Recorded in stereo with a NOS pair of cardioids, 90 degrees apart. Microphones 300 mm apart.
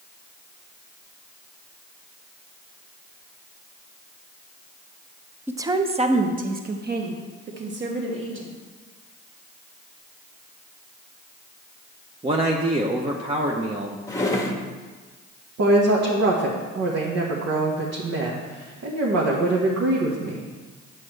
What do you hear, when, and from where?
5.5 s a woman speaking: 5° right, 0.6 m; by 8.5 s 40° right, 2.5 m
12.2 s a man speaking: 20° right, 0.8 m
14.1 s a drawer: 10° left, 1.0 m
15.6 s a woman speaking: 60° right, 1.4 m